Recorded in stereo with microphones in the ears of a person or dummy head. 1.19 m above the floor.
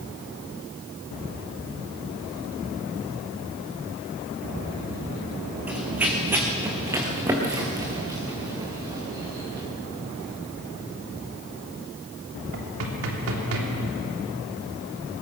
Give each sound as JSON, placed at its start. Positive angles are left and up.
{"t": 5.7, "sound": "running footsteps", "side_deg": -10, "distance_m": 3.0}
{"t": 12.5, "sound": "knocking", "side_deg": -75, "distance_m": 3.0}